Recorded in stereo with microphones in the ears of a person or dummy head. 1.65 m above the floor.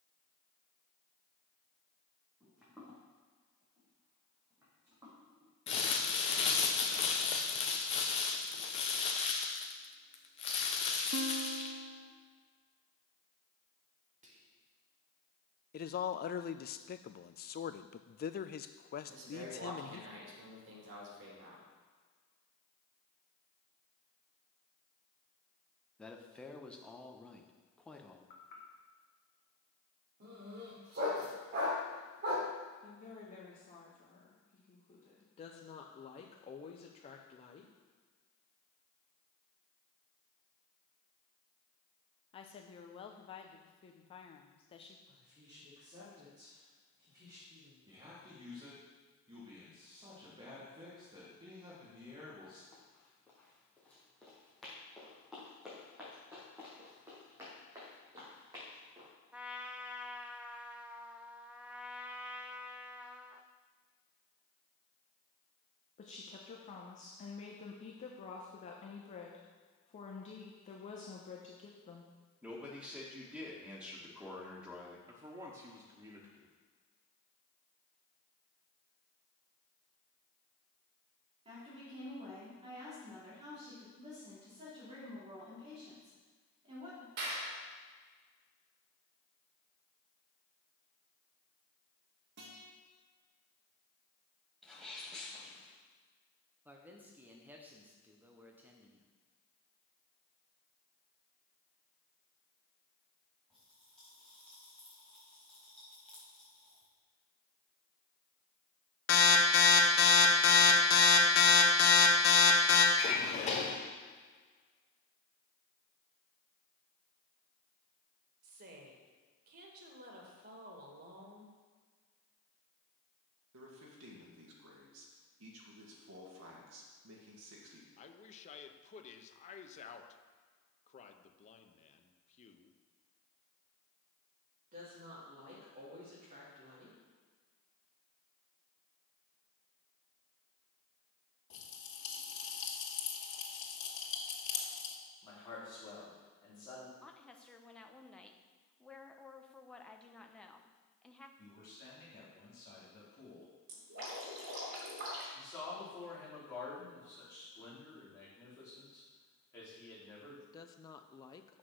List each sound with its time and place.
2.4 s footsteps: 5° right (ahead or behind), 4.5 m; by 5.5 s 25° right (ahead or behind), 4.5 m
5.7 s crumpling: 30° left (ahead or behind), 0.7 m
11.1 s a guitar: 50° right (ahead or behind), 0.6 m
14.2 s whispering: 40° right (ahead or behind), 1.0 m
15.7 s a man speaking: 45° left (ahead or behind), 0.5 m
19.1 s a man speaking: 70° right (ahead or behind), 2.5 m
26.0 s a man speaking: 5° left (ahead or behind), 0.9 m
28.3 s knocking: 50° left (ahead or behind), 2.5 m
30.2 s a dog barking: 45° right (ahead or behind), 1.9 m
32.8 s a woman speaking: 40° left (ahead or behind), 2.5 m
35.4 s a woman speaking: 35° left (ahead or behind), 0.7 m
42.3 s a woman speaking: 30° left (ahead or behind), 0.7 m
45.1 s a woman speaking: 20° right (ahead or behind), 3 m
47.9 s a man speaking: 25° right (ahead or behind), 2 m
52.7 s running footsteps: 15° left (ahead or behind), 3.5 m; by 59.1 s 25° right (ahead or behind), 5 m
59.3 s a trumpet: 5° right (ahead or behind), 0.5 m
66.0 s a woman speaking: 35° left (ahead or behind), 1.0 m
72.4 s a man speaking: 10° right (ahead or behind), 1.2 m
75.1 s a man speaking: 20° right (ahead or behind), 1.2 m
81.5 s a woman speaking: 35° right (ahead or behind), 3.5 m
87.2 s a clap: 60° right (ahead or behind), 2.5 m
92.4 s a guitar: 60° right (ahead or behind), 2 m
94.6 s a sneeze: 10° left (ahead or behind), 1.5 m
96.7 s a man speaking: 15° right (ahead or behind), 1.0 m
103.5 s a pop: centre (ahead or behind), 4 m
109.1 s an alarm: 75° left (ahead or behind), 1.5 m
113.0 s a drawer: 30° left (ahead or behind), 1.0 m
118.4 s a woman speaking: 50° right (ahead or behind), 1.8 m
123.5 s a man speaking: 85° right, 2 m
128.0 s a man speaking: 40° left (ahead or behind), 1.0 m
134.7 s a woman speaking: 45° right (ahead or behind), 3.5 m
141.5 s a pop: 60° left (ahead or behind), 2.5 m
145.2 s a man speaking: 20° left (ahead or behind), 3.5 m
147.0 s a woman speaking: 5° left (ahead or behind), 0.9 m
151.4 s a man speaking: 45° left (ahead or behind), 3.5 m
153.7 s dripping: 65° right (ahead or behind), 3 m
155.3 s a man speaking: 15° left (ahead or behind), 4 m
160.5 s a woman speaking: 25° left (ahead or behind), 0.5 m